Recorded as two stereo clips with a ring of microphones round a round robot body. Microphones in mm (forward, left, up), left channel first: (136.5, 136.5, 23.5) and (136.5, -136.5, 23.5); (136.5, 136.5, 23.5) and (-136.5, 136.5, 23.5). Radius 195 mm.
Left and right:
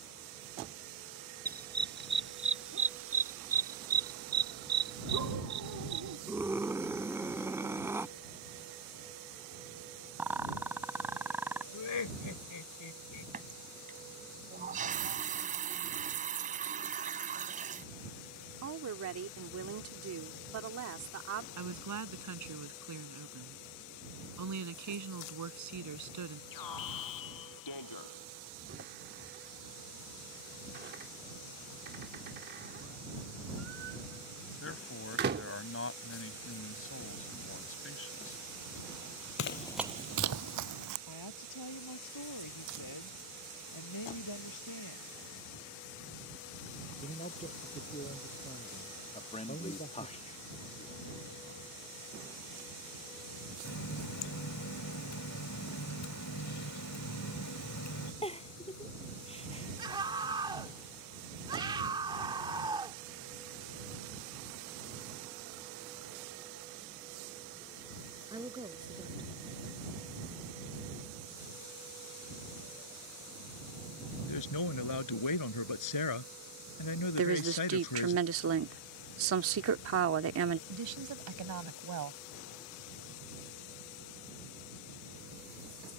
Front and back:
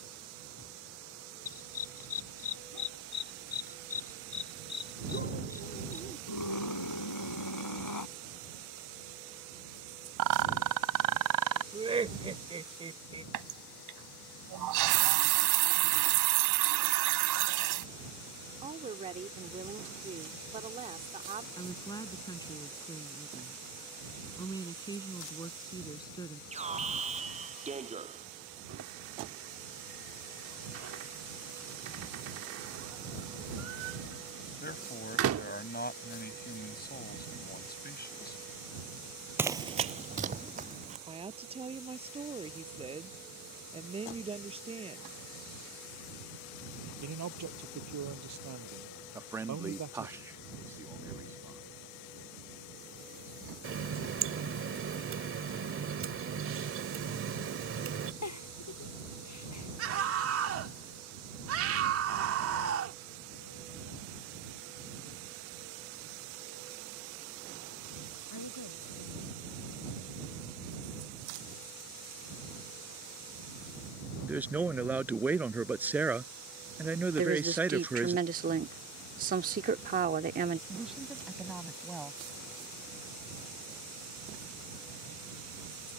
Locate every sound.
1.4 s a dog barking: 30° right; by 6.2 s 75° right
6.3 s a scream: 10° right
10.2 s a rattle: 175° right
11.7 s laughter: 110° left
13.3 s a running tap: 160° right
18.6 s a woman speaking: 110° right
21.6 s a woman speaking: 80° right
26.5 s an alarm: 115° left
28.7 s a door slam: 145° right
34.6 s a man speaking: 55° left
39.4 s running footsteps: 100° left; by 41.0 s 105° right
41.1 s a woman speaking: 110° left
47.0 s a man speaking: 165° left
49.1 s a man speaking: 115° left
53.6 s a running tap: 135° left
58.2 s a giggle: 20° left
59.8 s a scream: 165° right
68.3 s a woman speaking: 15° right
74.2 s a man speaking: 95° left
77.2 s a woman speaking: 120° right
80.7 s a woman speaking: 90° right